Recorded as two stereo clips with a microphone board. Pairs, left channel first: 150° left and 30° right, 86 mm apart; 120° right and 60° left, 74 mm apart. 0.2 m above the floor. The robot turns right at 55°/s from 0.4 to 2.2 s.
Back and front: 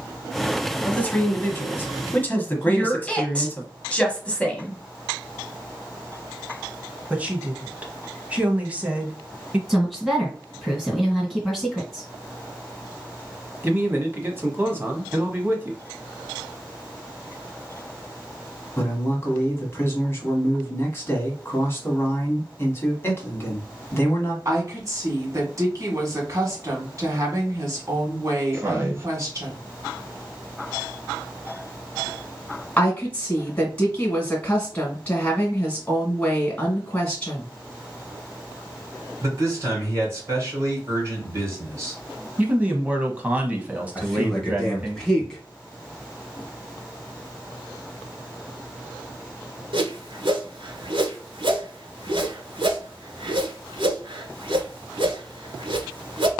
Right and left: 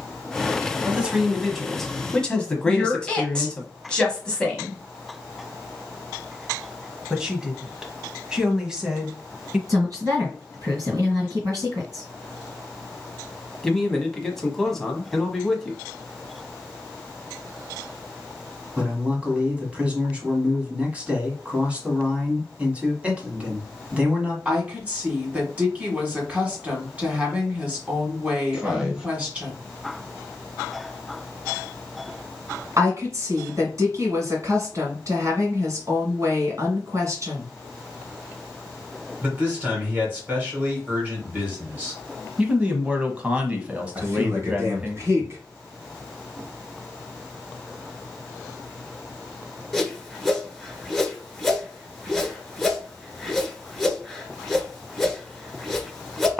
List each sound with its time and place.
0.8 s a man speaking: 105° left, 1.0 m; by 3.7 s straight behind, 1.0 m
2.7 s a woman speaking: 170° right, 1.2 m
7.1 s a woman speaking: straight ahead, 1.0 m
9.7 s a woman speaking: 65° left, 2.5 m
13.6 s a man speaking: 40° right, 1.0 m
18.8 s a man speaking: 120° left, 1.3 m
24.4 s a woman speaking: straight ahead, 1.7 m
28.5 s a man speaking: 10° right, 1.3 m
32.8 s a woman speaking: 80° left, 1.6 m
39.2 s a man speaking: 10° left, 2 m
42.4 s a man speaking: 15° left, 1.0 m
44.0 s a man speaking: 70° left, 1.7 m
49.7 s a whoosh: 30° right, 1.1 m